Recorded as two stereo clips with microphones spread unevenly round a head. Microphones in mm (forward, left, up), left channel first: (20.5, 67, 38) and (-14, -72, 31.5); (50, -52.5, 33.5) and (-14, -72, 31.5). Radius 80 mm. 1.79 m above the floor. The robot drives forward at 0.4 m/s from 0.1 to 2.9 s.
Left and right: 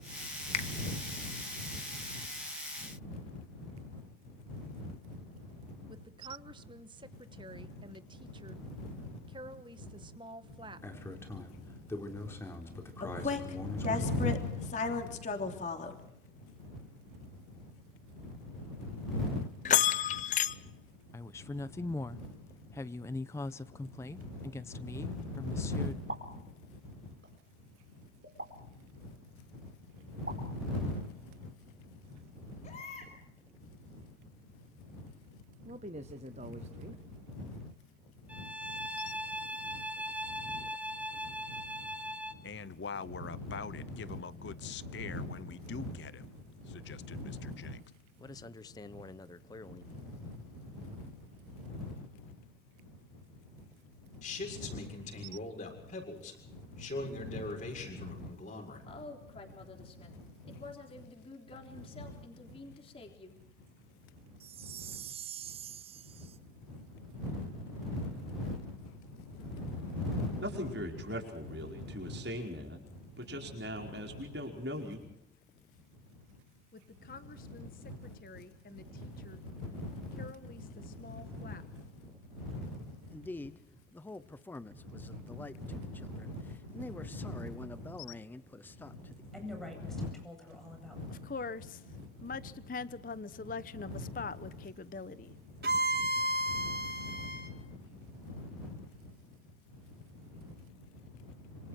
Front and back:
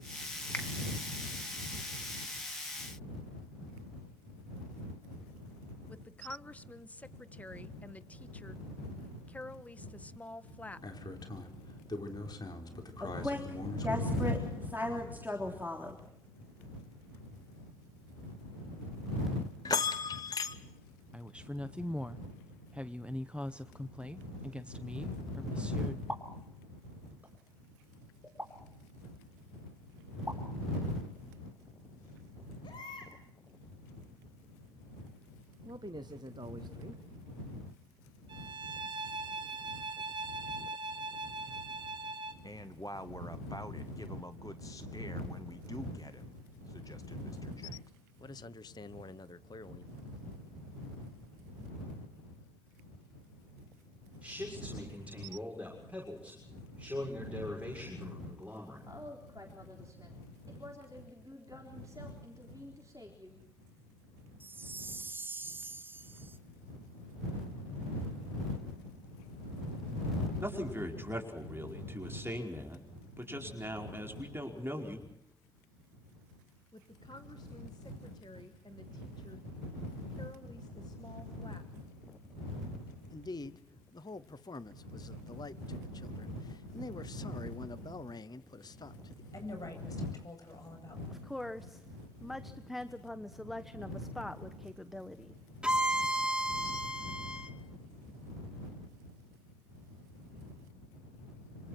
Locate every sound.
0.5 s a finger snap: 85° left, 1.0 m; by 0.7 s 90° left, 1.0 m
5.9 s a woman speaking: 45° right, 1.2 m
10.8 s a man speaking: 5° left, 4 m
13.0 s a woman speaking: 120° left, 3.5 m
19.6 s a bell: 55° left, 0.7 m
21.1 s a woman speaking: 125° left, 0.6 m
26.1 s a pop: 95° right, 4 m
32.6 s a baby crying: 30° left, 5.5 m
35.6 s a man speaking: 150° right, 0.8 m
38.3 s a violin: 175° left, 1.3 m
42.4 s a man speaking: 80° left, 1.0 m
48.2 s a man speaking: 15° left, 0.9 m
54.2 s a man speaking: 120° left, 7 m
58.9 s a woman speaking: 130° left, 3.5 m
64.4 s a chime: 130° right, 0.6 m
70.4 s a man speaking: 110° right, 5 m
76.7 s a woman speaking: 60° left, 1.1 m
83.1 s a man speaking: straight ahead, 0.9 m
89.3 s a woman speaking: 10° right, 8.5 m
91.1 s a woman speaking: 110° left, 1.1 m
95.6 s a violin: 90° right, 2 m